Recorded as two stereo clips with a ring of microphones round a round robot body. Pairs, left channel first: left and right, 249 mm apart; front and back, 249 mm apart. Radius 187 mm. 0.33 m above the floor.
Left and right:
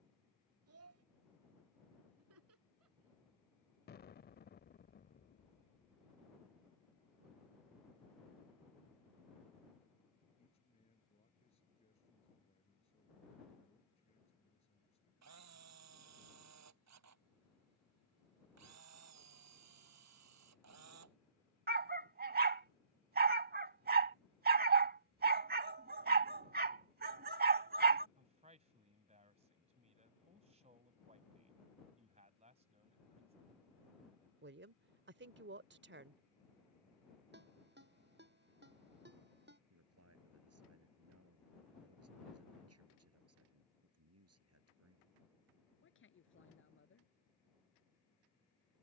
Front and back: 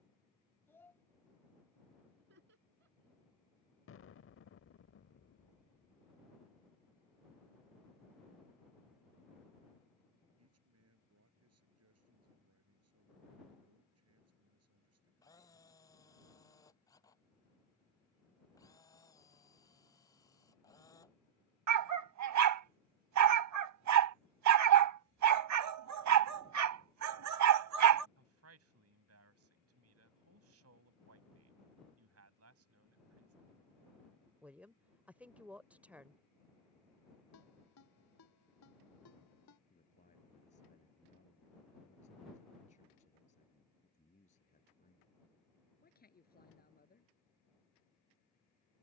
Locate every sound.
0.7 s a child speaking: 85° right
2.2 s laughter: 125° right
3.9 s an explosion: 35° left
10.4 s a man speaking: 165° left
15.2 s a camera shutter: 80° right
21.7 s a dog barking: 155° right
28.2 s a man speaking: 160° right
34.4 s a woman speaking: 100° right
37.3 s a ringtone: 45° right
39.7 s a man speaking: 70° right
45.8 s a man speaking: 50° left